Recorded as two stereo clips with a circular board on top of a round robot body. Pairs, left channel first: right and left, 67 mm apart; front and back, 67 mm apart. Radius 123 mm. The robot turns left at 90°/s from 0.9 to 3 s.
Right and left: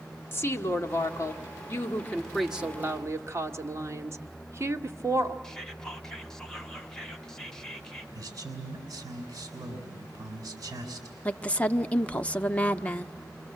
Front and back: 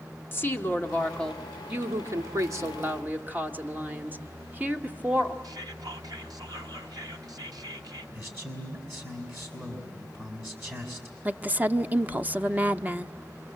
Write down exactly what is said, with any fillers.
See, Lord of Arkle, you who can prate so loudly of cods and lions, here before... This chin sank slowly upon his chest. Like the sudden impulse of a madman.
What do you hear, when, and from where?
0.3 s a woman speaking: 45° right, 2.0 m; by 5.3 s 125° left, 2.0 m
5.4 s whispering: 170° right, 2 m
8.2 s a man speaking: 130° left, 4.5 m
11.2 s a woman speaking: 140° right, 0.8 m